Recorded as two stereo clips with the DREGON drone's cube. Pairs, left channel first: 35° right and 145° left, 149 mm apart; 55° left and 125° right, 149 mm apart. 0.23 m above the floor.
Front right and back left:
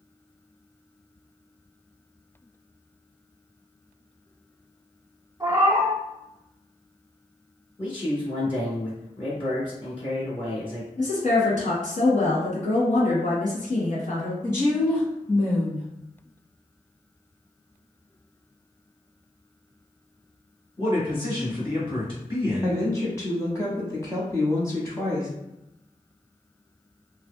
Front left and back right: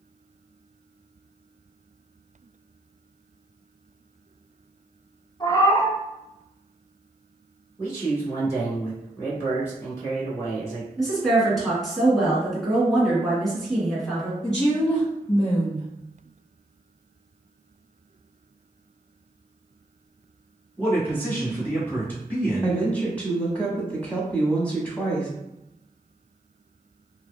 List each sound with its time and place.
5.4 s a cat meowing: 100° left, 0.6 m
7.8 s a man speaking: 5° right, 1.9 m
11.0 s a woman speaking: 30° right, 1.7 m
14.4 s a woman speaking: 35° left, 1.6 m
20.8 s a man speaking: 15° right, 1.8 m
22.6 s a woman speaking: 10° right, 1.0 m